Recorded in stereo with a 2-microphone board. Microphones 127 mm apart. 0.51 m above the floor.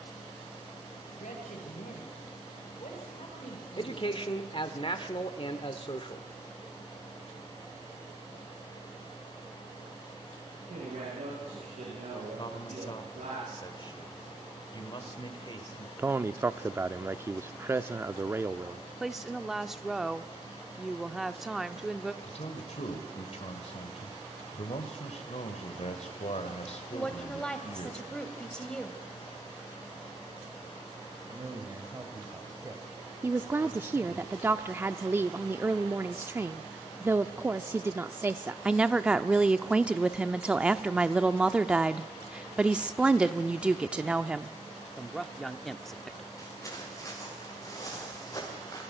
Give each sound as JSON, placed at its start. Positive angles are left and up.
{"t": 1.1, "sound": "a man speaking", "side_deg": 80, "distance_m": 9.0}
{"t": 3.8, "sound": "a man speaking", "side_deg": 45, "distance_m": 1.7}
{"t": 10.7, "sound": "a man speaking", "side_deg": -80, "distance_m": 9.5}
{"t": 12.4, "sound": "a man speaking", "side_deg": 40, "distance_m": 2.0}
{"t": 16.0, "sound": "a man speaking", "side_deg": -20, "distance_m": 0.7}
{"t": 19.0, "sound": "a woman speaking", "side_deg": -5, "distance_m": 0.8}
{"t": 22.2, "sound": "a man speaking", "side_deg": 60, "distance_m": 2.5}
{"t": 26.9, "sound": "a woman speaking", "side_deg": 5, "distance_m": 2.5}
{"t": 31.3, "sound": "a man speaking", "side_deg": -30, "distance_m": 2.5}
{"t": 33.2, "sound": "a woman speaking", "side_deg": -20, "distance_m": 0.7}
{"t": 38.6, "sound": "a woman speaking", "side_deg": -10, "distance_m": 0.8}
{"t": 45.0, "sound": "a man speaking", "side_deg": 0, "distance_m": 0.9}
{"t": 46.4, "sound": "footsteps", "side_deg": 25, "distance_m": 6.5}